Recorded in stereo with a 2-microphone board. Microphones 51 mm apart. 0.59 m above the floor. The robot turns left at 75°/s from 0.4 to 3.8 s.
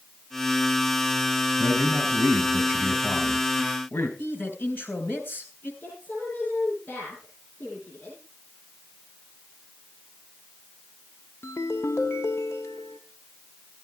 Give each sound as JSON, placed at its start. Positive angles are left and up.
{"t": 1.6, "sound": "a man speaking", "azimuth_deg": -55, "distance_m": 3.5}
{"t": 4.2, "sound": "a man speaking", "side_deg": 40, "distance_m": 3.5}
{"t": 5.8, "sound": "a woman speaking", "side_deg": 35, "distance_m": 8.5}
{"t": 11.4, "sound": "a ringtone", "side_deg": 60, "distance_m": 1.3}